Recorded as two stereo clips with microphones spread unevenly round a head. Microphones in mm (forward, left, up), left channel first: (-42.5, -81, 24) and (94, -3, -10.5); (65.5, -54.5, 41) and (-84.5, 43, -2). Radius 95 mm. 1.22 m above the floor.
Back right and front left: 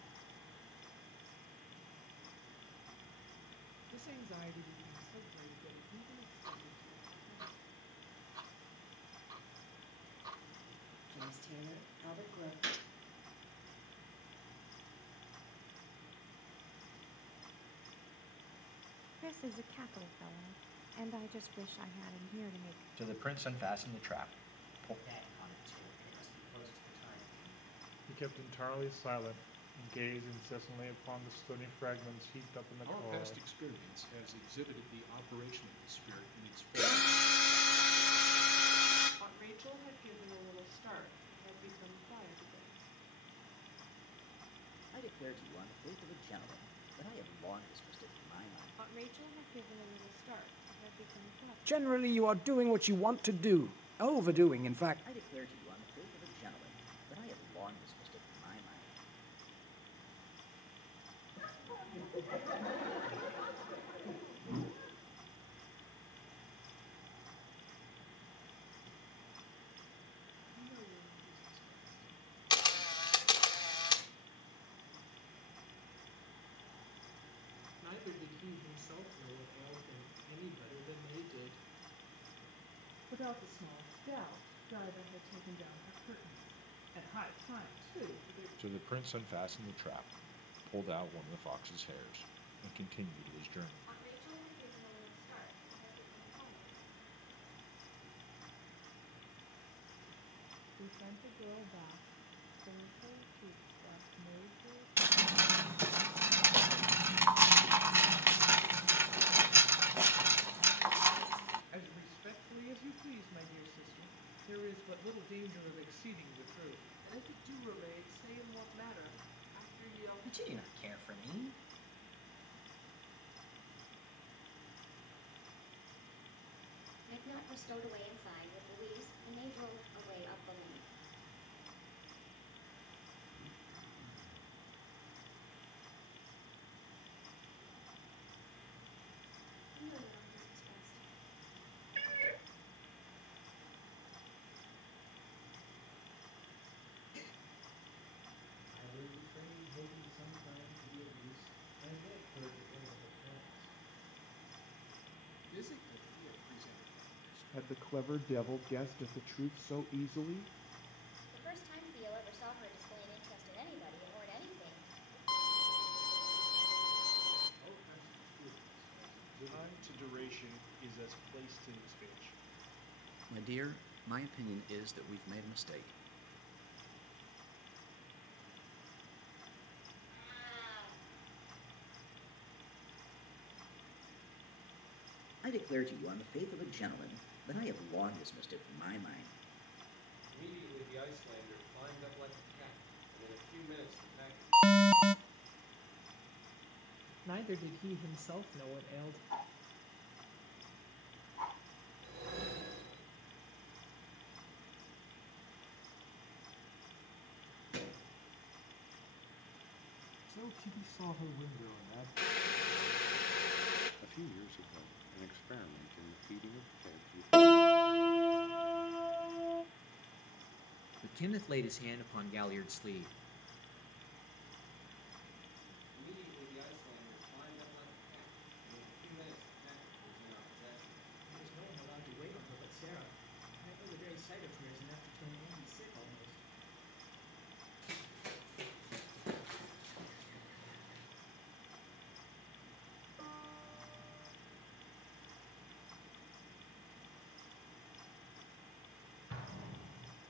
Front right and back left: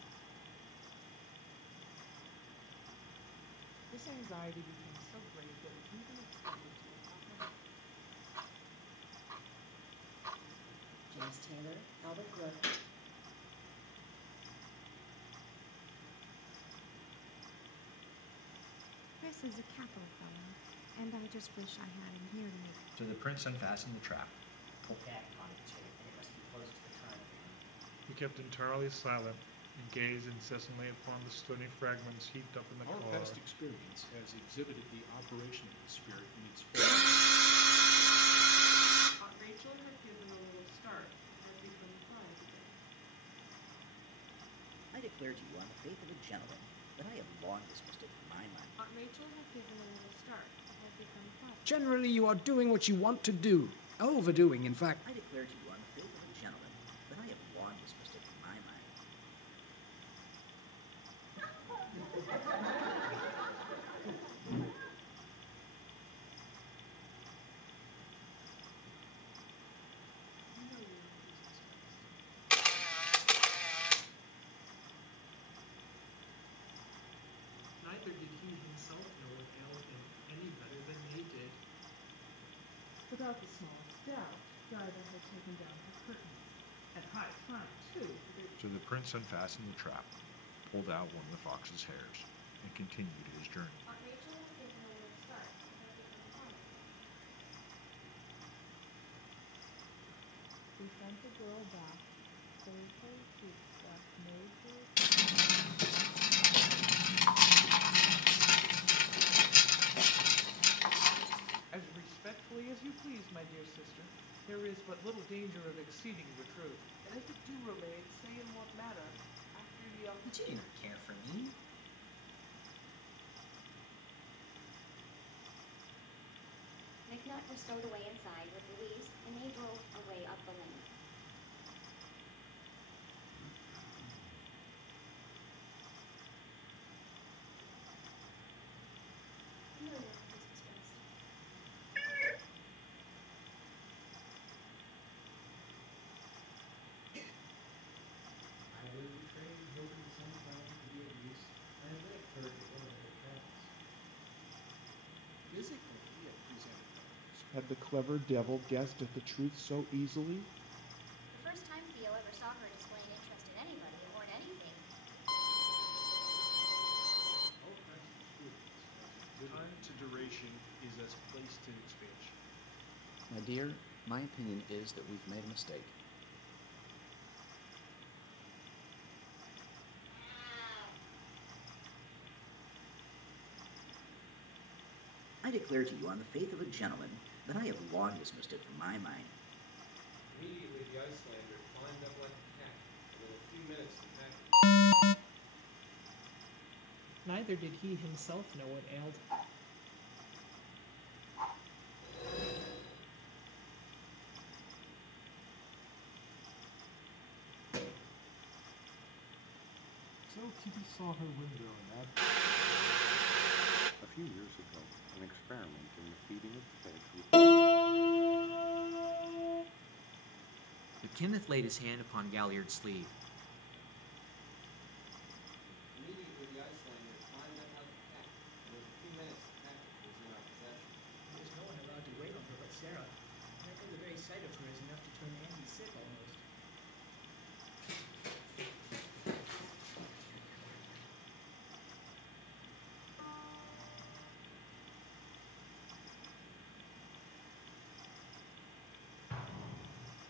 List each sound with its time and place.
3.9 s a woman speaking: 40° left, 1.3 m; by 7.4 s 90° left, 2.5 m
6.4 s ticking: 85° left, 0.6 m
11.1 s a woman speaking: 85° left, 3.5 m
12.6 s a gunshot: 35° left, 3 m
19.2 s a woman speaking: 50° right, 0.9 m
23.0 s a man speaking: 45° right, 1.9 m
25.0 s a man speaking: 65° left, 8 m
28.1 s a man speaking: 130° left, 1.1 m
32.9 s a man speaking: 15° left, 1.8 m
36.7 s a drill: 120° left, 3 m
39.2 s a woman speaking: 10° right, 3.5 m
44.9 s a man speaking: 140° left, 0.8 m
48.8 s a woman speaking: 15° right, 1.8 m
51.7 s a man speaking: 50° right, 0.5 m
55.0 s a man speaking: 120° left, 1.5 m
61.4 s laughter: 130° left, 1.8 m
64.4 s a whoosh: 10° left, 6.5 m
70.5 s a woman speaking: 10° left, 3.5 m
72.5 s a camera shutter: 105° right, 1.1 m
77.8 s a woman speaking: 30° right, 4 m
83.1 s a woman speaking: 5° left, 2 m
88.6 s a man speaking: 25° right, 0.7 m
93.9 s a woman speaking: 45° left, 8.5 m
100.8 s a woman speaking: 20° left, 0.8 m
105.0 s dripping: 50° right, 0.6 m
111.7 s a woman speaking: 60° left, 2 m
117.0 s a woman speaking: 50° left, 3 m
120.2 s a man speaking: 50° right, 2.0 m
127.1 s a woman speaking: 50° left, 4 m
133.3 s throat clearing: 15° right, 3.5 m
139.8 s a woman speaking: 55° left, 5.5 m
141.9 s a cat meowing: 20° left, 0.6 m
147.1 s a gasp: 165° right, 1.3 m
148.7 s a man speaking: 105° left, 5 m
155.5 s a man speaking: 175° left, 1.9 m
157.5 s a man speaking: 125° left, 0.5 m
161.3 s a woman speaking: 130° left, 2.5 m
165.3 s a violin: 95° right, 0.5 m
167.6 s a man speaking: 10° left, 2.5 m
169.5 s a man speaking: 5° right, 2 m
173.3 s a man speaking: 35° left, 0.6 m
180.1 s a cat meowing: 30° left, 7.5 m
185.4 s a man speaking: 165° left, 1.8 m
190.3 s a man speaking: 15° left, 5 m
194.5 s an alarm: 50° right, 0.6 m
197.2 s a woman speaking: 100° left, 1.0 m
199.3 s a whoosh: 60° left, 10 m
202.0 s a whoosh: 5° left, 1.7 m
207.7 s a thud: 70° left, 2.5 m
210.3 s a man speaking: 100° right, 1.3 m
212.2 s boiling: 165° left, 1.1 m
214.0 s a man speaking: 115° right, 0.8 m
217.3 s a piano: 65° right, 0.9 m
221.0 s a man speaking: 165° left, 0.8 m
225.9 s a man speaking: 75° left, 8 m
231.3 s a man speaking: 115° left, 3.5 m
237.8 s running footsteps: 10° left, 5.5 m; by 241.1 s 30° left, 4 m
243.2 s a piano: 35° right, 2.5 m
249.3 s an explosion: 45° left, 6 m